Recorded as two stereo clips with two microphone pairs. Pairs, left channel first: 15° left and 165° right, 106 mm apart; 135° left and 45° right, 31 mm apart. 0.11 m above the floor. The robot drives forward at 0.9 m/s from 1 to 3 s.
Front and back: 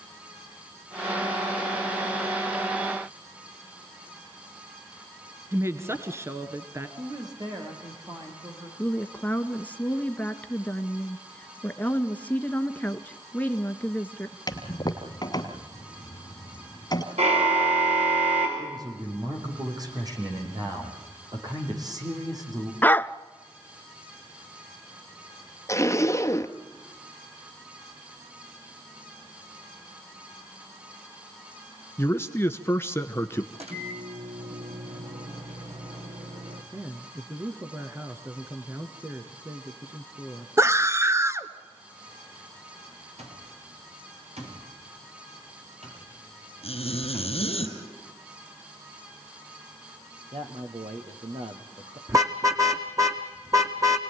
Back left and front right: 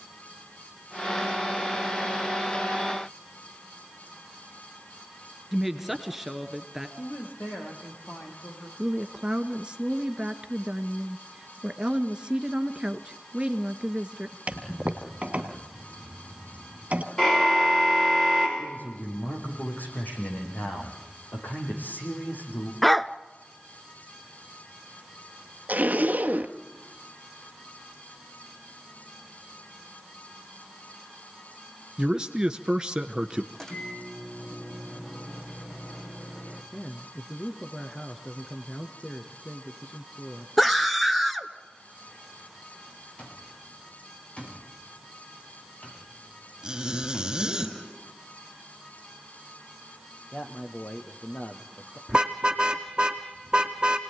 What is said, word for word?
He made such a show of it that Who is there? I can find over. Julia Cloud went slowly back to the dining room, where Ellen was seated on the couch, waiting like a visitor. There's a remarkable expression in it now, a kind of serious look. Eurystheus first sent her to... Man, if the roof of our house doesn't come downstairs to save the kitchen floor... That, my boy, is the nub.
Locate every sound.
5.5 s a woman speaking: 130° right, 1.5 m
7.0 s a woman speaking: 140° left, 6.5 m
8.8 s a woman speaking: 45° right, 1.3 m
14.5 s a toilet flushing: 25° right, 2 m
17.2 s a car horn: 160° right, 7.5 m
18.6 s a man speaking: 140° left, 7 m
22.8 s a dog barking: 55° left, 0.5 m
25.7 s a zipper: 45° right, 1.2 m
32.0 s a man speaking: 15° right, 1.1 m
33.5 s a microwave: 155° right, 4 m
36.7 s a man speaking: 155° left, 1.9 m
40.6 s a scream: 150° right, 1.4 m
43.2 s an alarm clock: straight behind, 8.5 m
46.6 s a zipper: 15° left, 3.5 m
50.3 s a man speaking: straight behind, 3 m
52.1 s a car horn: 110° right, 2 m